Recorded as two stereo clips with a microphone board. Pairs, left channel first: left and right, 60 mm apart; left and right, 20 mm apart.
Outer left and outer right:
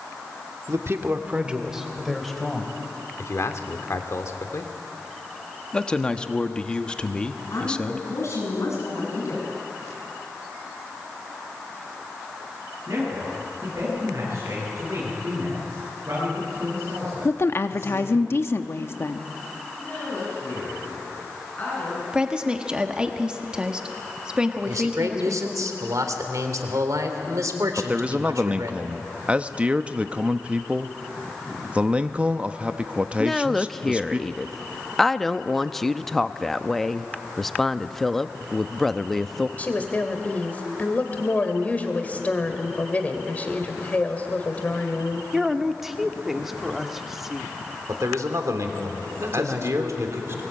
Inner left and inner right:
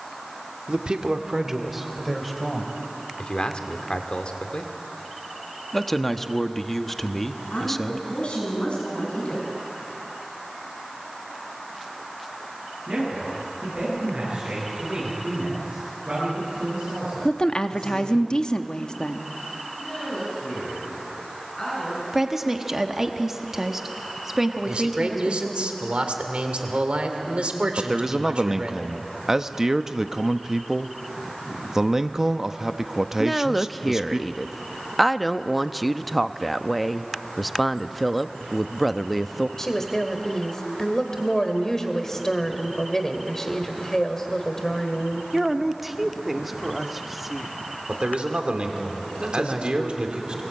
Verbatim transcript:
The people are credulous, but they are strong. If you ask me, cried Phyllis quickly. That's a nice word to use to me, he said. Of course you must have either. Therefore, he begged the magistrate to wait a few minutes while he put food also. Let them advertise in decent ways, then. Now look here. I Spread this mixture over eight pieces of toast. Sprinkle with three tablespoons. The loss that names the whole life, the misfortune. But there is another Lincoln, as dear to the common people, the Lincoln of happy quotations. Now look here, Edith. I don't want you to talk that way, responded Philip with brotherly authority. She was ill at ease and looked more than usually stern and forbidding as she entered Hale's little drawing room. Here are no tea things for us, you see. But there is another Lincoln, as dear to the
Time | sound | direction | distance
0.7 | a man speaking | 60° right (ahead or behind) | 1.3 m
3.2 | a man speaking | 55° left (ahead or behind) | 1.8 m
5.7 | a woman speaking | 15° left (ahead or behind) | 0.9 m
7.5 | a woman speaking | 55° left (ahead or behind) | 8 m
12.9 | a man speaking | 45° right (ahead or behind) | 10 m
17.2 | a woman speaking | 45° left (ahead or behind) | 0.9 m
19.8 | a woman speaking | 25° left (ahead or behind) | 8.5 m
22.1 | a woman speaking | 15° right (ahead or behind) | 1.4 m
24.7 | a man speaking | 70° right (ahead or behind) | 2.5 m
27.8 | a man speaking | 20° right (ahead or behind) | 0.6 m
33.2 | a woman speaking | 5° left (ahead or behind) | 0.6 m
39.6 | a woman speaking | 25° left (ahead or behind) | 2.5 m
45.3 | a woman speaking | 5° right (ahead or behind) | 1.2 m
47.9 | a man speaking | 65° right (ahead or behind) | 2.5 m
49.2 | a woman speaking | 45° right (ahead or behind) | 2.5 m